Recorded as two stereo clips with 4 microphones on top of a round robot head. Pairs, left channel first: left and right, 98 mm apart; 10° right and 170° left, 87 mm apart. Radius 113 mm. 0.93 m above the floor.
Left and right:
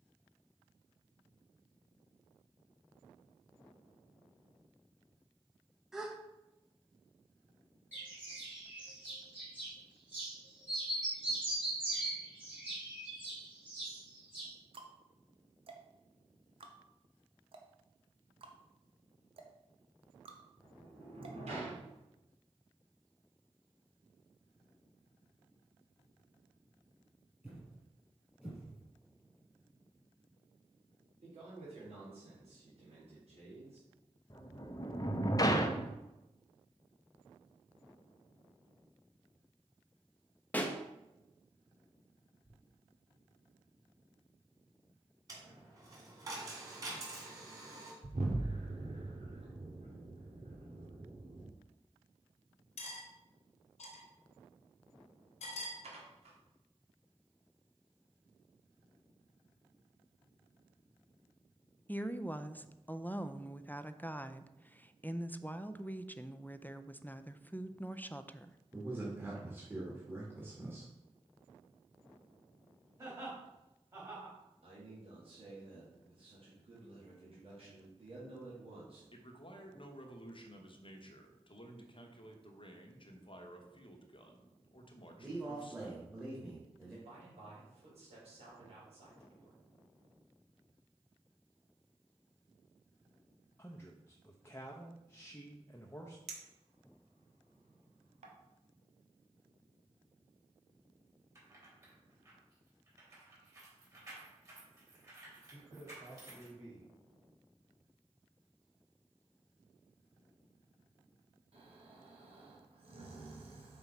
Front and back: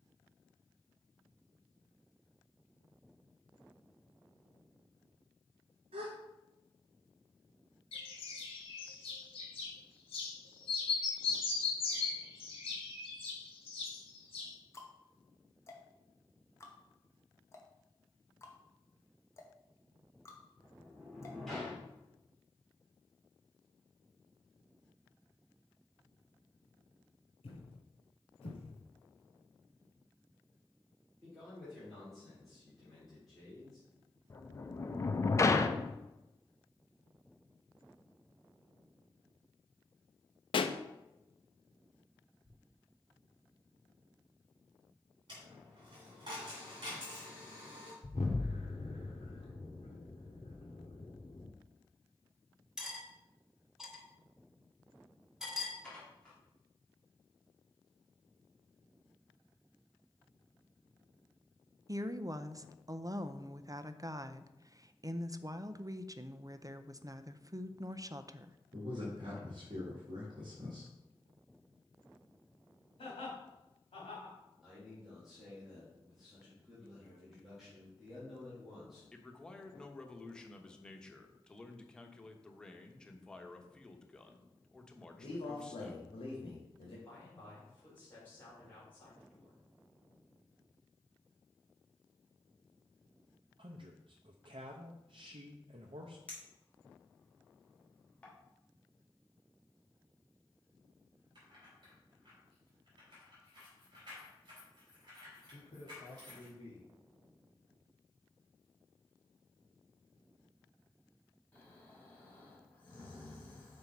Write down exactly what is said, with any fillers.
Be gone with your nonsense, you demented jades. Here he was, alone without a guide, in this wild region where there was neither food nor shelter. It was an atmosphere of recklessness. I need not say that with such a good letter of introduction, the unknown at once. It required no revolution of his nature to learn to calculate the range and fire a field gun, or to march. Leave off playing, believe me. By and by, footsteps sounded outside the door. Hundreds of cattle, sheep, and horses. Who could it possibly be?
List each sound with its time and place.
5.9 s a gasp: 175° right, 0.8 m
7.9 s a bird: 15° right, 1.9 m
14.7 s ticking: 70° right, 1.0 m
20.6 s a sliding door: 100° right, 2.5 m
27.4 s a thud: 10° right, 2 m
31.2 s a man speaking: 100° right, 3 m
34.3 s a sliding door: 40° left, 0.7 m
40.5 s a pop: 15° left, 0.5 m
42.5 s a thud: 155° right, 2.5 m
45.3 s a dropped coin: 145° right, 2.5 m
48.0 s an explosion: 50° right, 0.7 m
52.8 s cutlery clinking: 85° left, 1.0 m
55.8 s dishes clattering: 95° right, 1.7 m
61.9 s a woman speaking: 155° left, 0.6 m
68.7 s a man speaking: 160° right, 1.9 m
73.0 s laughter: 30° right, 3 m
74.6 s a man speaking: 105° right, 2.5 m
79.1 s a man speaking: 70° left, 1.2 m
85.2 s a man speaking: 15° right, 2.0 m
87.0 s a man speaking: 85° right, 4 m
93.6 s a man speaking: 160° left, 0.7 m
96.3 s a clink: 90° right, 1.1 m
101.3 s keys jangling: 150° right, 3.5 m
105.5 s a man speaking: 20° right, 3 m
111.5 s snoring: 85° right, 2 m